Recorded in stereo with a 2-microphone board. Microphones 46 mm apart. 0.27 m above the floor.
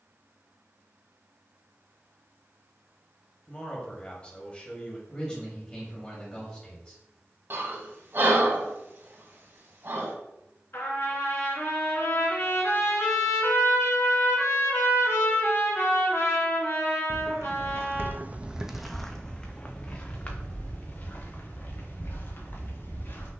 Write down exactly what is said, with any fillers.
Tomorrow, perhaps, I will show you it. Originally, he came from one of the Gulf states.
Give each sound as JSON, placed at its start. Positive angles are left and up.
{"t": 3.5, "sound": "a man speaking", "side_deg": 25, "distance_m": 1.2}
{"t": 5.1, "sound": "a man speaking", "side_deg": 25, "distance_m": 1.8}
{"t": 7.5, "sound": "breathing", "side_deg": -55, "distance_m": 0.8}
{"t": 10.7, "sound": "a trumpet", "side_deg": 65, "distance_m": 1.8}
{"t": 17.1, "sound": "footsteps", "side_deg": -75, "distance_m": 0.9}